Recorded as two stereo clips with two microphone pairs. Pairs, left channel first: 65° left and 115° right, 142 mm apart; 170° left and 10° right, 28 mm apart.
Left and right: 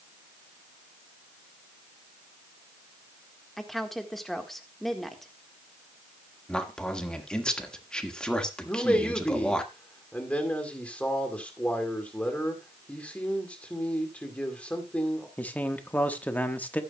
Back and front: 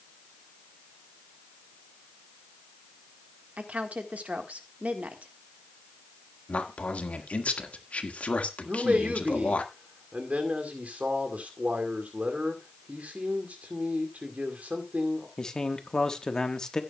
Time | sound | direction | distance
3.6 | a woman speaking | 25° right | 1.5 m
6.5 | a man speaking | 150° left | 1.6 m
8.7 | a man speaking | 15° right | 2 m
15.4 | a man speaking | 130° left | 1.1 m